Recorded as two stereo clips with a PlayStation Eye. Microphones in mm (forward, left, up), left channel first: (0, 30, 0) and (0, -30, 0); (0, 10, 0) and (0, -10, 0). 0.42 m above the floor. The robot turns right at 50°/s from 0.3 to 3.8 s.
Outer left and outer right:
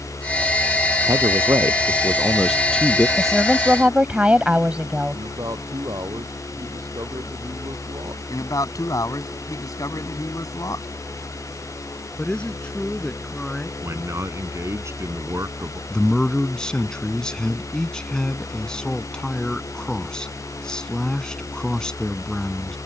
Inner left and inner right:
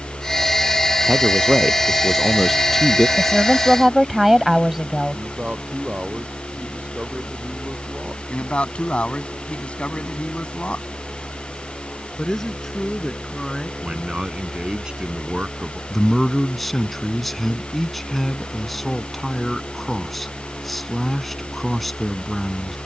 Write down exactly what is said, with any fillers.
Tiger was right. This was almost too different. The servants will have retired hours ago. In about two hours, he discovered that he was lost. In about two hours, he discovered that he was lost. But is it true that crime, when not engaged in the work of the murdered centuries, had each had a saltire cross slashed across their brows?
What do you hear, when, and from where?
1.1 s a man speaking: 75° right; by 3.1 s 25° left
3.2 s a woman speaking: 170° left; by 5.2 s 160° right
5.1 s a man speaking: 85° right
8.3 s a man speaking: 65° left (ahead or behind)
12.2 s a man speaking: 15° left (ahead or behind)
13.8 s a man speaking: 50° right (ahead or behind)
15.9 s a man speaking: 10° left (ahead or behind)